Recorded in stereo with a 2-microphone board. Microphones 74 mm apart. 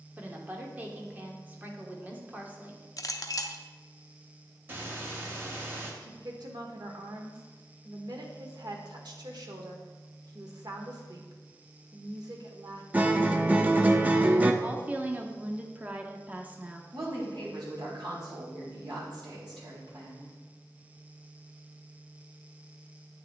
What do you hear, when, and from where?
0.2 s a woman speaking: 20° right (ahead or behind), 1.3 m
3.0 s a clink: 50° left (ahead or behind), 0.5 m
4.7 s breathing: 30° right (ahead or behind), 1.4 m
6.0 s a woman speaking: 65° right (ahead or behind), 1.2 m
12.9 s a guitar: 20° right (ahead or behind), 0.6 m
14.6 s a woman speaking: 20° right (ahead or behind), 0.7 m
16.9 s a woman speaking: 65° right (ahead or behind), 3.5 m